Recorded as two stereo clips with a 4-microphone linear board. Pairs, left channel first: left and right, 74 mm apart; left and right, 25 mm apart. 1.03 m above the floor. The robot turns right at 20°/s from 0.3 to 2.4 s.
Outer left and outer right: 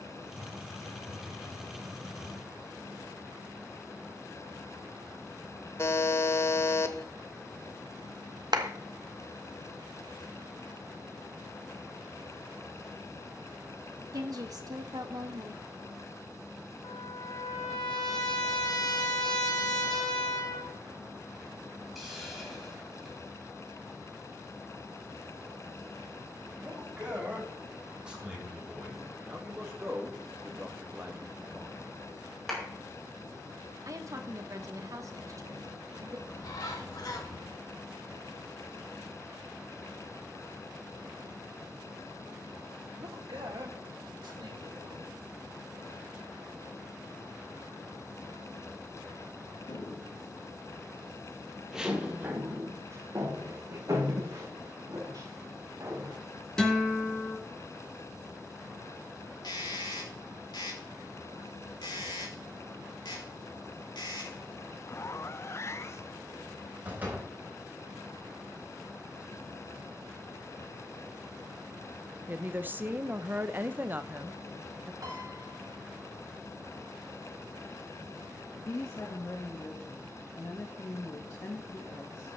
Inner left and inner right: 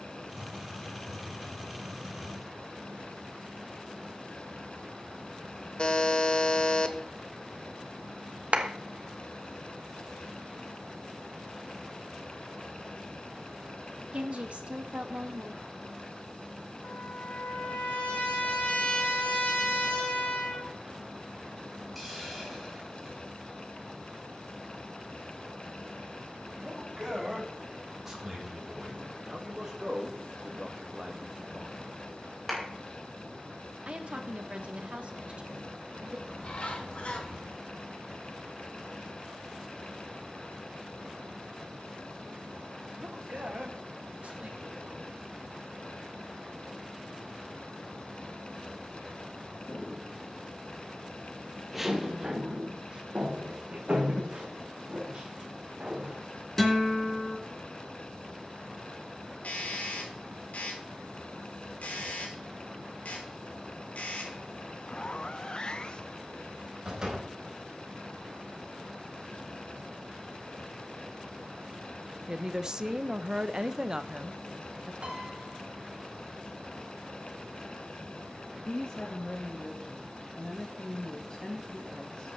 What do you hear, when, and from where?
5.8 s a buzzer: 40° left (ahead or behind), 1.0 m
8.5 s a clap: 65° right (ahead or behind), 1.2 m
14.1 s a woman speaking: 55° right (ahead or behind), 1.7 m
16.8 s a trumpet: 65° left (ahead or behind), 2.5 m
21.9 s a hiss: centre (ahead or behind), 5.5 m
26.6 s a man speaking: 15° right (ahead or behind), 6.5 m
29.2 s a man speaking: 15° right (ahead or behind), 1.7 m
32.5 s a clap: 5° left (ahead or behind), 4.5 m
33.8 s a woman speaking: 50° right (ahead or behind), 1.7 m
36.3 s a bird: 55° left (ahead or behind), 2 m
43.0 s a man speaking: 80° right, 2.5 m
49.7 s footsteps: 65° left (ahead or behind), 2.5 m; by 56.1 s 50° right (ahead or behind), 7.5 m
56.6 s a guitar: 10° left (ahead or behind), 3 m
59.4 s a doorbell: 75° left (ahead or behind), 3.5 m
64.9 s a zipper: 35° left (ahead or behind), 0.6 m
66.8 s a door slam: 25° right (ahead or behind), 4 m
72.3 s a woman speaking: 25° right (ahead or behind), 0.5 m
75.0 s a piano: 55° right (ahead or behind), 2.5 m
78.6 s a woman speaking: 40° left (ahead or behind), 1.5 m